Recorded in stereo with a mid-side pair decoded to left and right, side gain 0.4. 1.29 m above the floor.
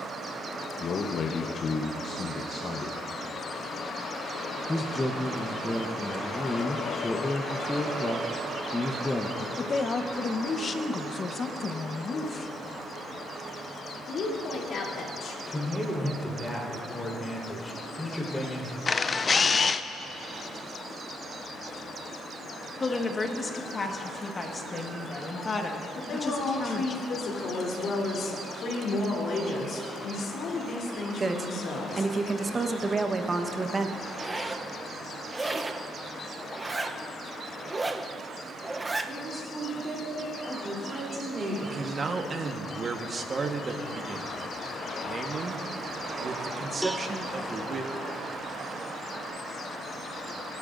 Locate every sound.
0.8 s a man speaking: 55° left, 1.0 m
4.7 s a man speaking: 20° left, 0.9 m
9.6 s a woman speaking: 45° left, 1.0 m
14.1 s a woman speaking: 60° left, 3 m
15.5 s a man speaking: 15° left, 4 m
18.9 s a camera shutter: 40° left, 0.5 m
22.8 s a woman speaking: 35° left, 1.6 m
25.9 s a woman speaking: 60° left, 3 m
31.2 s a woman speaking: 35° right, 1.2 m
34.0 s a zipper: 25° right, 0.8 m
39.1 s a woman speaking: 35° right, 3.5 m
41.6 s a man speaking: 45° right, 1.3 m
46.8 s a cowbell: 10° right, 0.7 m